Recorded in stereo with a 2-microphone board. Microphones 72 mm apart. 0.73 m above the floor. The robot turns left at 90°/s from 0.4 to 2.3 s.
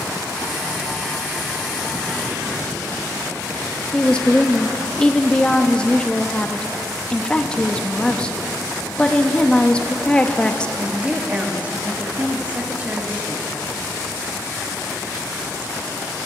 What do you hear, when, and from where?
3.9 s a woman speaking: 15° left (ahead or behind), 0.6 m
10.8 s a woman speaking: 20° right (ahead or behind), 1.4 m